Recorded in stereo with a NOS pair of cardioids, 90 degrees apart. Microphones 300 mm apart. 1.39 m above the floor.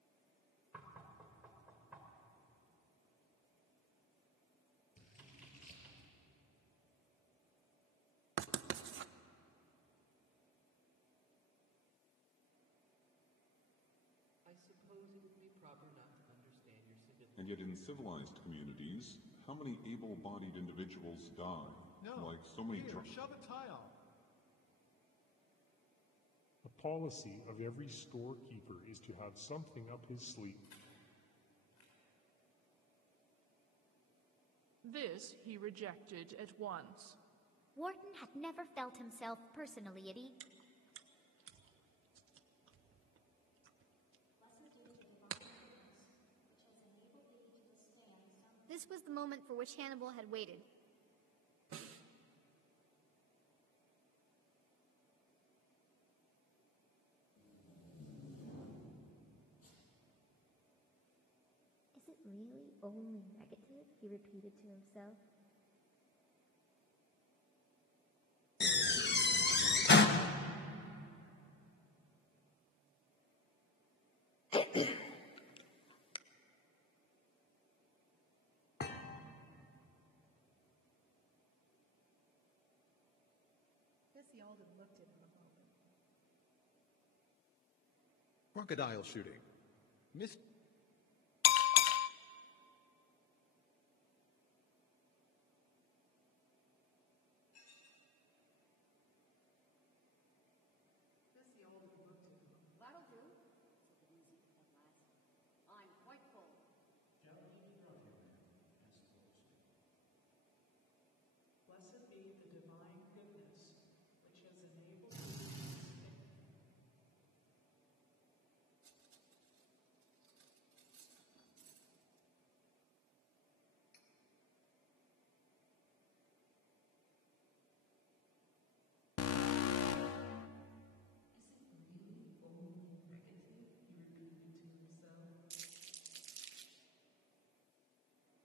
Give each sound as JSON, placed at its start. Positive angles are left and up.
{"t": 0.7, "sound": "knocking", "azimuth_deg": -5, "distance_m": 5.5}
{"t": 5.0, "sound": "scissors", "azimuth_deg": 25, "distance_m": 8.5}
{"t": 8.4, "sound": "writing", "azimuth_deg": -45, "distance_m": 0.8}
{"t": 14.4, "sound": "a man speaking", "azimuth_deg": -25, "distance_m": 4.0}
{"t": 17.4, "sound": "a man speaking", "azimuth_deg": 20, "distance_m": 1.5}
{"t": 22.0, "sound": "a man speaking", "azimuth_deg": 60, "distance_m": 0.9}
{"t": 26.6, "sound": "a man speaking", "azimuth_deg": 25, "distance_m": 1.1}
{"t": 30.6, "sound": "crushing", "azimuth_deg": 65, "distance_m": 6.0}
{"t": 34.8, "sound": "a woman speaking", "azimuth_deg": -55, "distance_m": 0.8}
{"t": 37.8, "sound": "a woman speaking", "azimuth_deg": 0, "distance_m": 0.9}
{"t": 40.4, "sound": "chewing", "azimuth_deg": -45, "distance_m": 1.3}
{"t": 44.4, "sound": "a woman speaking", "azimuth_deg": 15, "distance_m": 9.5}
{"t": 48.7, "sound": "a woman speaking", "azimuth_deg": -50, "distance_m": 0.5}
{"t": 51.7, "sound": "a snare drum", "azimuth_deg": -45, "distance_m": 1.5}
{"t": 57.4, "sound": "tape being pulled", "azimuth_deg": 50, "distance_m": 8.0}
{"t": 61.9, "sound": "a woman speaking", "azimuth_deg": 5, "distance_m": 1.1}
{"t": 68.6, "sound": "a door slam", "azimuth_deg": 35, "distance_m": 1.3}
{"t": 74.5, "sound": "throat clearing", "azimuth_deg": 20, "distance_m": 0.5}
{"t": 78.8, "sound": "a thud", "azimuth_deg": 35, "distance_m": 2.0}
{"t": 84.1, "sound": "a woman speaking", "azimuth_deg": -30, "distance_m": 1.9}
{"t": 88.5, "sound": "a man speaking", "azimuth_deg": 35, "distance_m": 0.5}
{"t": 91.4, "sound": "a bell", "azimuth_deg": 60, "distance_m": 0.5}
{"t": 97.5, "sound": "dishes clattering", "azimuth_deg": 55, "distance_m": 6.0}
{"t": 101.3, "sound": "a woman speaking", "azimuth_deg": 60, "distance_m": 5.0}
{"t": 102.8, "sound": "a woman speaking", "azimuth_deg": 5, "distance_m": 4.0}
{"t": 107.2, "sound": "a man speaking", "azimuth_deg": 55, "distance_m": 8.5}
{"t": 111.7, "sound": "a woman speaking", "azimuth_deg": 55, "distance_m": 6.5}
{"t": 115.1, "sound": "a drill", "azimuth_deg": 10, "distance_m": 8.0}
{"t": 118.8, "sound": "cutlery clinking", "azimuth_deg": -45, "distance_m": 4.0}
{"t": 123.9, "sound": "cutlery clinking", "azimuth_deg": 35, "distance_m": 4.0}
{"t": 129.2, "sound": "an alarm", "azimuth_deg": 55, "distance_m": 1.0}
{"t": 131.3, "sound": "a woman speaking", "azimuth_deg": 45, "distance_m": 8.0}
{"t": 135.5, "sound": "crumpling", "azimuth_deg": -40, "distance_m": 2.0}